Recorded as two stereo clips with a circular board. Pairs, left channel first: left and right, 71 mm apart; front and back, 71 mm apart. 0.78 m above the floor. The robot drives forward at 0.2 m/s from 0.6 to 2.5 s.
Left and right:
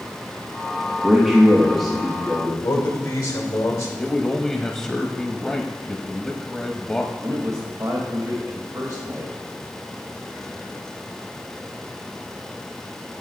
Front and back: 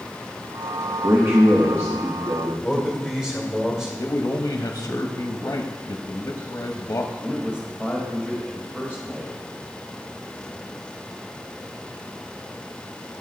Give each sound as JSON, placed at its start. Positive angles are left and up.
{"t": 1.0, "sound": "a man speaking", "azimuth_deg": -175, "distance_m": 1.2}
{"t": 2.6, "sound": "a man speaking", "azimuth_deg": 100, "distance_m": 2.5}
{"t": 4.0, "sound": "a man speaking", "azimuth_deg": 20, "distance_m": 0.6}
{"t": 7.2, "sound": "a man speaking", "azimuth_deg": -105, "distance_m": 1.5}